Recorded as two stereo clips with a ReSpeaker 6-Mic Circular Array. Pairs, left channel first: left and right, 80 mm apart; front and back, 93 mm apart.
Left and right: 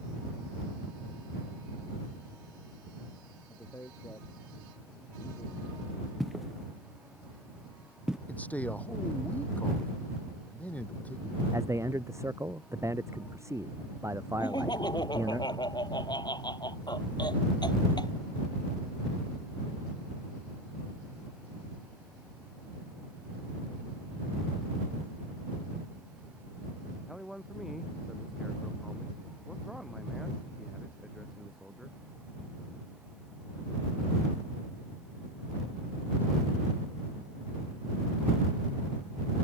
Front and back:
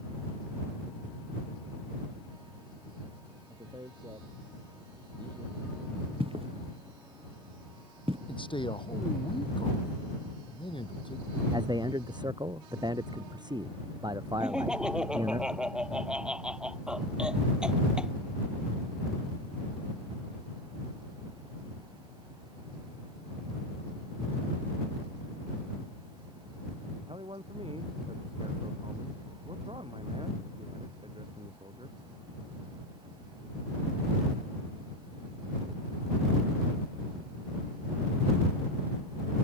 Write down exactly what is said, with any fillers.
And stay a whole week on it. And then it'll take me. As they entered the circle, the bandits could perceive, by the firelight, nearer. Only one for me, said the Scarecrow calmly. What's wrong, my man? He added, addressing the soldier.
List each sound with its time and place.
3.5 s a man speaking: 145° left
6.2 s footsteps: straight behind; by 8.2 s 170° right
8.3 s a man speaking: 20° left
11.5 s a man speaking: 145° right
14.4 s laughter: 100° left
27.1 s a man speaking: 175° right